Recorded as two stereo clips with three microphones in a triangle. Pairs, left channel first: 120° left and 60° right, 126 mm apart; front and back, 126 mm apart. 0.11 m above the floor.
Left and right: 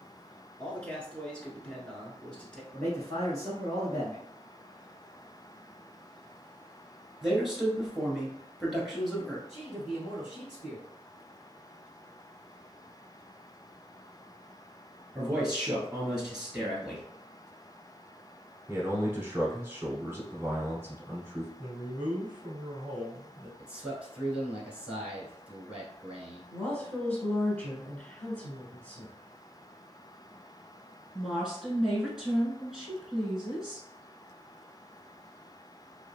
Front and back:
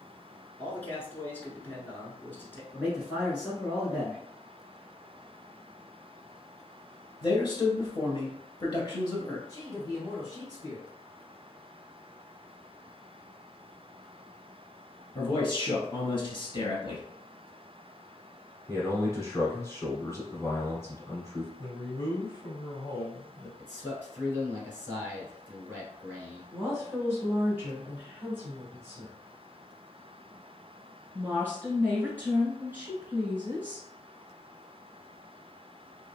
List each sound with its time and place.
0.6 s a man speaking: 50° left, 1.1 m
2.7 s a man speaking: 110° left, 1.4 m
7.2 s a man speaking: 30° left, 1.3 m
9.5 s a man speaking: 130° left, 1.4 m
15.2 s a man speaking: 20° left, 1.6 m
18.7 s a man speaking: 25° right, 1.3 m
21.6 s a man speaking: straight ahead, 1.1 m
23.6 s a man speaking: 130° right, 1.1 m
26.5 s a woman speaking: 155° left, 1.1 m
31.1 s a woman speaking: 135° right, 1.4 m